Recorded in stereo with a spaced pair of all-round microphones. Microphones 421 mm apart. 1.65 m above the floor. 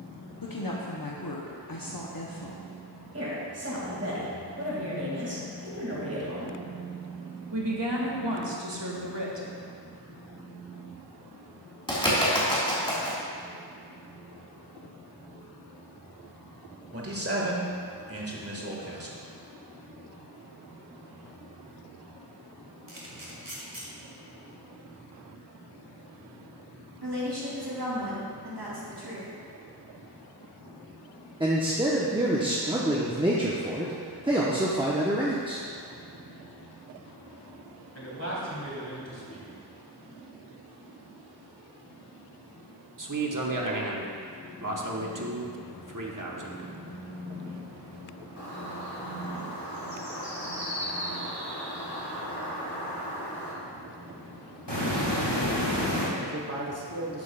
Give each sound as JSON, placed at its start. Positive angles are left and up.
{"t": 0.4, "sound": "a woman speaking", "side_deg": 55, "distance_m": 0.8}
{"t": 3.1, "sound": "a woman speaking", "side_deg": -35, "distance_m": 2.0}
{"t": 7.5, "sound": "a woman speaking", "side_deg": -80, "distance_m": 1.6}
{"t": 11.9, "sound": "a bird", "side_deg": 10, "distance_m": 2.5}
{"t": 16.9, "sound": "a man speaking", "side_deg": -35, "distance_m": 1.7}
{"t": 22.9, "sound": "a camera shutter", "side_deg": -85, "distance_m": 1.8}
{"t": 27.0, "sound": "a woman speaking", "side_deg": -65, "distance_m": 3.0}
{"t": 31.4, "sound": "a man speaking", "side_deg": -10, "distance_m": 0.8}
{"t": 38.0, "sound": "a man speaking", "side_deg": 35, "distance_m": 2.5}
{"t": 43.0, "sound": "a man speaking", "side_deg": -45, "distance_m": 1.1}
{"t": 48.4, "sound": "a bird", "side_deg": 40, "distance_m": 2.5}
{"t": 54.7, "sound": "a hiss", "side_deg": 75, "distance_m": 2.0}
{"t": 56.2, "sound": "a man speaking", "side_deg": -35, "distance_m": 1.1}